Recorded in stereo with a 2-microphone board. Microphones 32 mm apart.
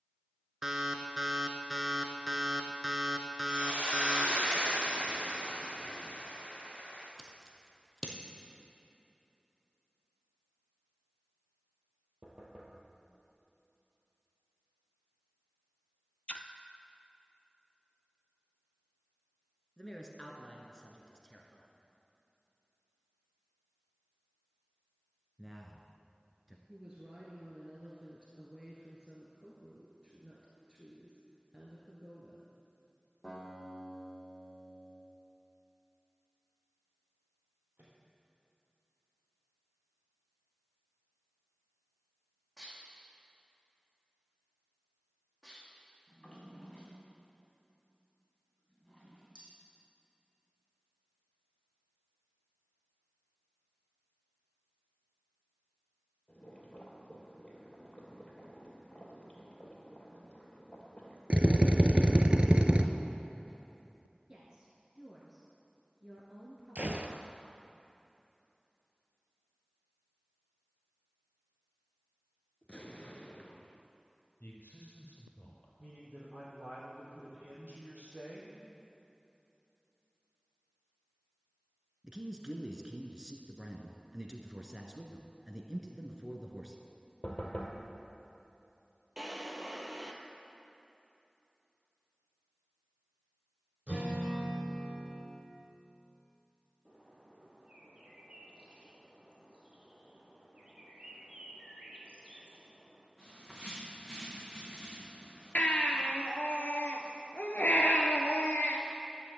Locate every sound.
0.6 s an alarm: 15° right (ahead or behind), 0.9 m
3.5 s a hiss: 70° right (ahead or behind), 3.5 m
7.2 s scissors: 15° left (ahead or behind), 1.3 m
12.2 s knocking: 25° right (ahead or behind), 2.5 m
16.3 s a splash: 45° left (ahead or behind), 0.6 m
19.8 s a man speaking: 25° left (ahead or behind), 1.4 m
25.4 s a man speaking: centre (ahead or behind), 1.2 m
26.7 s a woman speaking: 25° right (ahead or behind), 1.5 m
33.2 s a guitar: 15° right (ahead or behind), 4 m
37.8 s a microwave: 60° right (ahead or behind), 3 m
42.6 s dishes clattering: 5° right (ahead or behind), 4.5 m
46.1 s a drawer: 20° left (ahead or behind), 3.5 m
49.4 s cutlery clinking: 30° right (ahead or behind), 3.5 m
56.3 s boiling: 35° left (ahead or behind), 2.5 m
61.3 s a drill: 35° right (ahead or behind), 0.7 m
64.3 s a woman speaking: 20° right (ahead or behind), 1.6 m
66.8 s a gunshot: 50° right (ahead or behind), 0.6 m
72.6 s an explosion: 35° left (ahead or behind), 0.8 m
74.4 s a man speaking: 55° left (ahead or behind), 2 m
75.8 s a man speaking: 50° right (ahead or behind), 4 m
82.0 s a man speaking: 20° right (ahead or behind), 1.1 m
87.2 s knocking: 40° left (ahead or behind), 2 m
89.2 s a drawer: 15° right (ahead or behind), 1.0 m
93.9 s a guitar: 40° right (ahead or behind), 4 m
96.8 s a bird: 35° right (ahead or behind), 1.7 m
103.2 s a bird: 10° right (ahead or behind), 3.5 m
105.5 s a baby crying: 50° left (ahead or behind), 1.2 m